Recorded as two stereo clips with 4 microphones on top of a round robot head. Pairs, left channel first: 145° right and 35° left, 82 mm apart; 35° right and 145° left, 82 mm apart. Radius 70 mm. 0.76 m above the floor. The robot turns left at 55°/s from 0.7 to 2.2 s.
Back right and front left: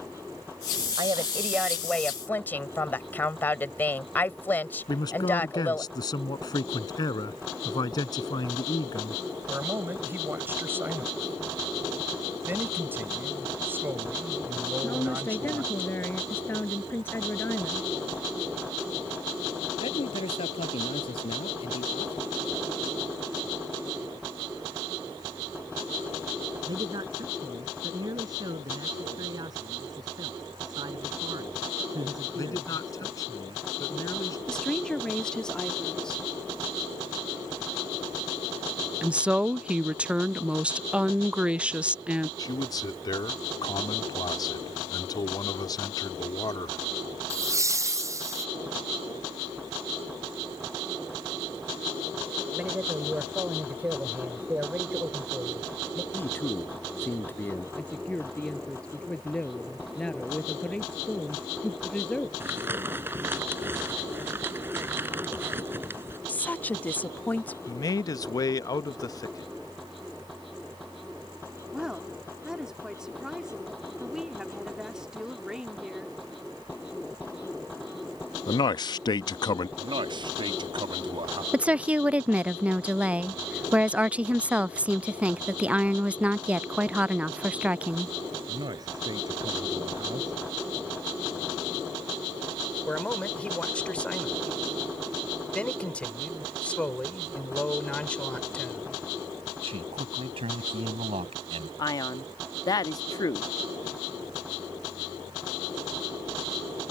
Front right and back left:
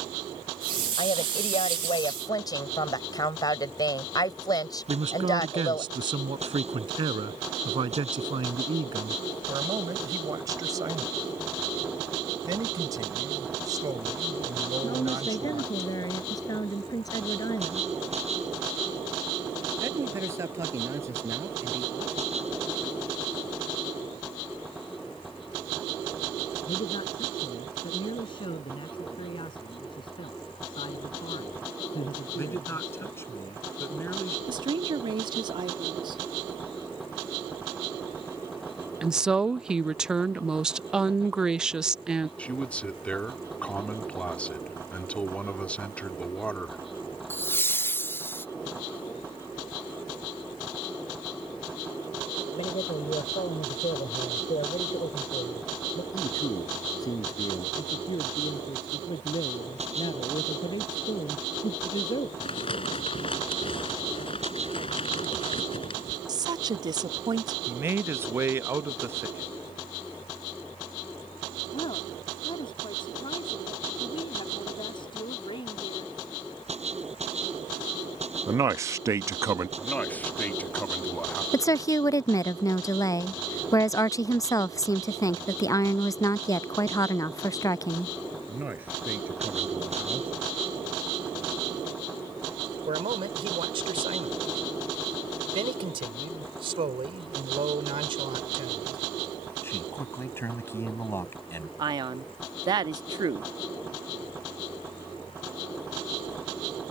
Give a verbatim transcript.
I have an idiotic way of flinching from that confounded thing. I flinch we must and guard against the somewhat frequent error of identifying the ego. For a moment, he watched her silently. Then he continued, slowly, in low, an almost identical variant is found in Prince Edward Island. Hadn't you better stop talking nonsense now and be He did not touch me, but merely showed the natural curiosity which is felt at the side of the forehead. They did not touch me, but merely... The stranger raised his eyebrows. And so he returned a most ungracious answer. She would sit there, calm and placid, until one of us entered the water. Benedetto, you are falling into trouble here. They are ready to open for you. But you, too, seem to be in. I secured the entrance with McMillan, Natter with a great stone, which to deserve. Such a disappointment. He made his way out of the thicket. Well, that is quite surprising, for we have had a vast deal of rain here. A nice state to come in. Nice state to come into a house. But Sir Hugh would admit of no delay, whereas Archie himself seemed to think that the iron was not yet quite hot enough for striking. Nice state to come into a house. For a moment, he watched her silently. Then he continued, slowly, in low, nonchalant tones. She quickly turned the key in the lock and... Ion, that is true.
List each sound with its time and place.
1.0 s a woman speaking: 10° right; by 5.9 s 75° right
4.9 s a man speaking: 175° left
9.5 s a man speaking: 100° left
14.8 s a woman speaking: 80° right
19.8 s a man speaking: 155° right
26.7 s a man speaking: 10° right
32.4 s a man speaking: 95° right
34.5 s a woman speaking: 135° left
39.0 s a woman speaking: 80° left
42.4 s a man speaking: 110° right
47.3 s laughter: 10° left
52.6 s a man speaking: 40° right
56.1 s a man speaking: 80° right
57.8 s a woman speaking: 70° right
62.4 s crumpling: 30° right
66.3 s a woman speaking: 150° left
67.7 s a man speaking: 165° right
71.7 s a woman speaking: 50° right
78.5 s a man speaking: 165° right
79.8 s a man speaking: 35° left
81.5 s a woman speaking: 35° right
88.5 s a man speaking: 75° left
92.9 s a man speaking: 140° left
99.6 s a man speaking: 30° left
101.8 s a man speaking: 175° left